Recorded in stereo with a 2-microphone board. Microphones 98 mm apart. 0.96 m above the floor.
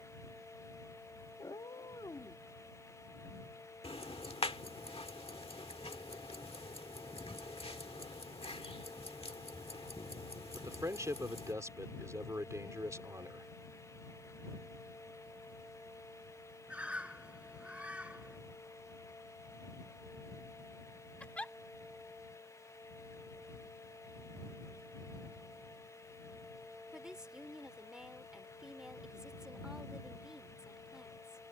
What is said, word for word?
The friendship of a despot is ever a dangerous honor. For this union of the male and female exists in all living beings and plants.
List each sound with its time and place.
1.4 s a cat meowing: 45° left (ahead or behind)
3.8 s ticking: 75° left (ahead or behind)
10.5 s a man speaking: 30° right (ahead or behind)
16.7 s a bird: 10° right (ahead or behind)
21.2 s a giggle: 10° left (ahead or behind)
26.9 s a woman speaking: 5° right (ahead or behind)